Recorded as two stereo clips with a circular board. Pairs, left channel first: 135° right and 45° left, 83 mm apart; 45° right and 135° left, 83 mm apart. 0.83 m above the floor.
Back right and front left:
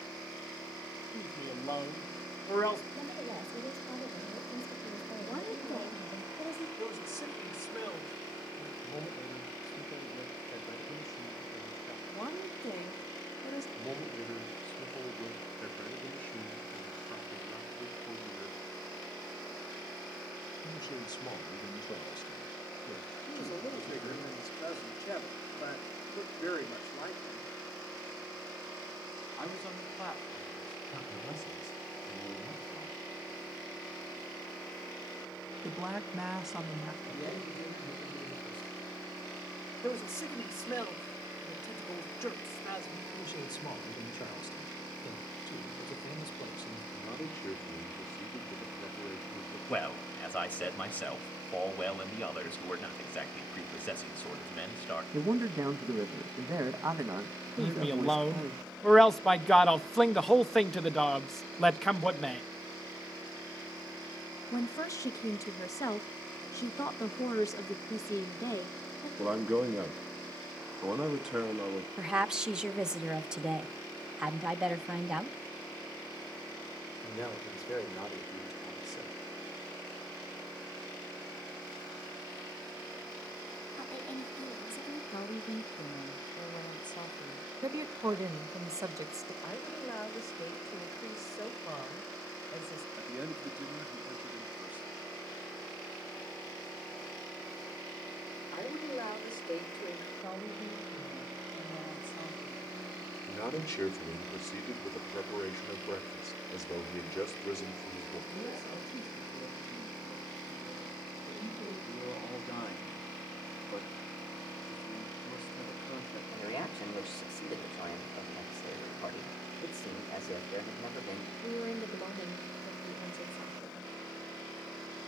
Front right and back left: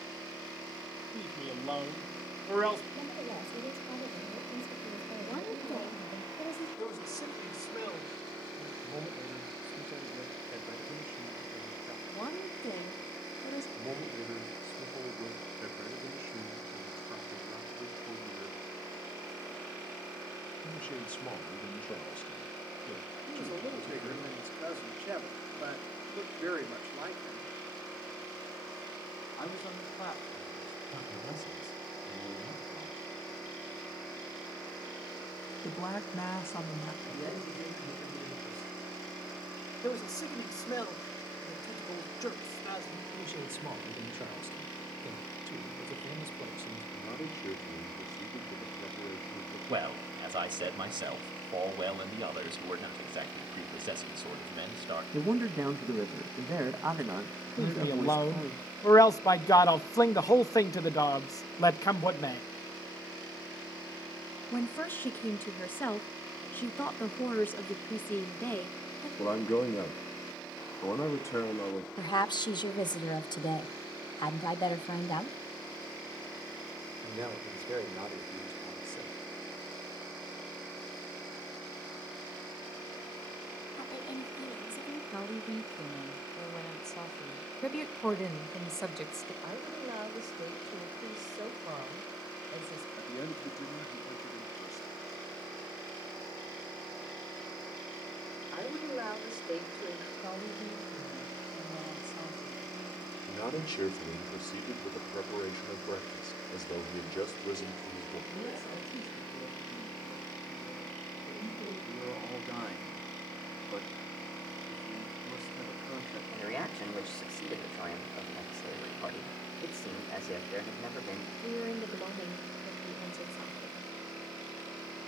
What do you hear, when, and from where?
1.1 s a man speaking: 145° right, 1.2 m
2.9 s a woman speaking: 175° right, 4 m
5.2 s a woman speaking: 90° right, 1.7 m
6.8 s a man speaking: 85° right, 1.8 m
8.8 s a man speaking: 165° right, 0.7 m
12.1 s a woman speaking: 95° right, 1.5 m
13.8 s a man speaking: 170° left, 0.9 m
20.6 s a man speaking: 115° right, 0.9 m
23.3 s a man speaking: 165° right, 1.4 m
29.4 s a man speaking: 70° right, 1.9 m
30.9 s a man speaking: 175° left, 5.5 m
35.6 s a woman speaking: 35° right, 0.6 m
37.0 s a man speaking: 110° right, 7.5 m
39.8 s a man speaking: 80° right, 1.6 m
43.1 s a man speaking: 165° right, 2 m
46.9 s a man speaking: 85° right, 1.7 m
49.7 s a man speaking: 155° left, 1.3 m
55.1 s a man speaking: 85° left, 0.8 m
57.6 s a man speaking: 50° right, 0.6 m
64.5 s a woman speaking: 105° right, 0.7 m
69.2 s a man speaking: 30° right, 0.7 m
72.0 s a woman speaking: 35° right, 0.9 m
77.0 s a man speaking: 170° right, 2.5 m
83.8 s a woman speaking: 75° right, 2 m
85.1 s a woman speaking: 130° right, 0.8 m
87.6 s a woman speaking: 35° left, 0.8 m
89.4 s a woman speaking: 175° left, 2.5 m
93.0 s a man speaking: 20° right, 0.7 m
98.5 s a woman speaking: 150° right, 2.5 m
100.2 s a woman speaking: 145° right, 5 m
103.3 s a man speaking: 85° right, 1.8 m
108.3 s a woman speaking: 95° right, 9 m
111.8 s a man speaking: 145° right, 1.7 m
116.3 s a man speaking: 125° right, 2.5 m
121.4 s a woman speaking: 135° right, 3 m